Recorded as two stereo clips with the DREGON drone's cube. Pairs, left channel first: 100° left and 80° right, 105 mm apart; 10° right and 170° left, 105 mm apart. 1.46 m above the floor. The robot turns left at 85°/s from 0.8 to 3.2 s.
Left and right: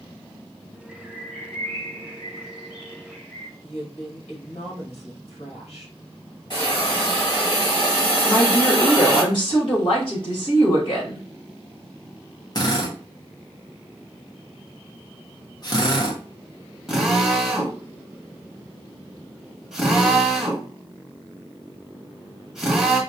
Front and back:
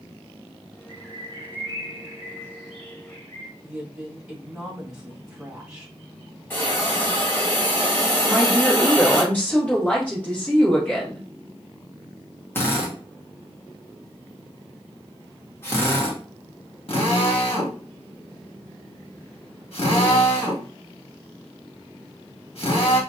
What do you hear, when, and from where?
0.9 s a bird: 125° right, 1.4 m; by 3.5 s 40° left, 1.4 m
3.6 s a woman speaking: 90° left, 2.5 m
6.5 s a hiss: 60° left, 2.5 m
8.2 s a woman speaking: 65° left, 2.5 m
12.6 s a drill: 55° left, 1.3 m
16.9 s a drill: 10° left, 1.5 m